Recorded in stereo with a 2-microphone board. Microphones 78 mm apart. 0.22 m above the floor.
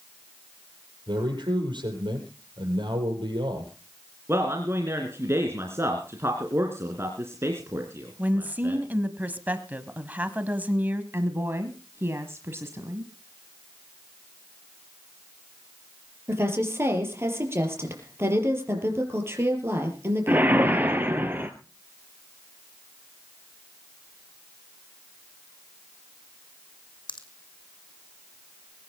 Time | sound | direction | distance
1.1 | a man speaking | 80° right | 7 m
4.3 | a man speaking | 35° right (ahead or behind) | 2.5 m
8.2 | a woman speaking | 20° right (ahead or behind) | 1.2 m
11.1 | a woman speaking | 35° right (ahead or behind) | 1.5 m
16.3 | a woman speaking | 35° right (ahead or behind) | 5 m
20.3 | a whoosh | 25° right (ahead or behind) | 1.6 m
27.1 | a pop | 85° left | 2 m